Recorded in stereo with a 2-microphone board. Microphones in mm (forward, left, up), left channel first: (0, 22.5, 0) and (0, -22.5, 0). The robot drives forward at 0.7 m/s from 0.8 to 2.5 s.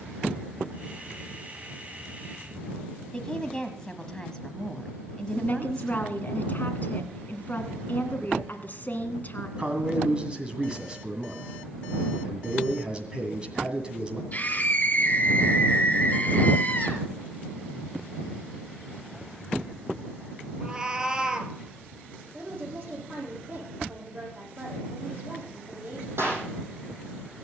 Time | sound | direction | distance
3.1 | a woman speaking | 15° left (ahead or behind) | 1.2 m
5.4 | a woman speaking | 40° left (ahead or behind) | 1.9 m
9.6 | a man speaking | 25° right (ahead or behind) | 2.0 m
14.3 | a scream | 40° left (ahead or behind) | 1.8 m
20.6 | a cat meowing | 20° right (ahead or behind) | 1.9 m
22.3 | a woman speaking | 40° right (ahead or behind) | 7.5 m
26.2 | a clap | 65° right (ahead or behind) | 7.5 m